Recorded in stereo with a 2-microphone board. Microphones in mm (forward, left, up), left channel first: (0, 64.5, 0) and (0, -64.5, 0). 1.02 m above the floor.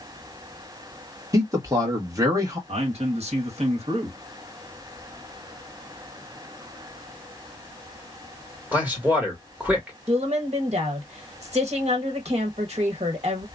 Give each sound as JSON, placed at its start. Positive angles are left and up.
{"t": 1.3, "sound": "a man speaking", "side_deg": -25, "distance_m": 1.4}
{"t": 2.7, "sound": "a man speaking", "side_deg": -55, "distance_m": 1.4}
{"t": 8.7, "sound": "a man speaking", "side_deg": -10, "distance_m": 1.7}
{"t": 10.1, "sound": "a woman speaking", "side_deg": -55, "distance_m": 1.2}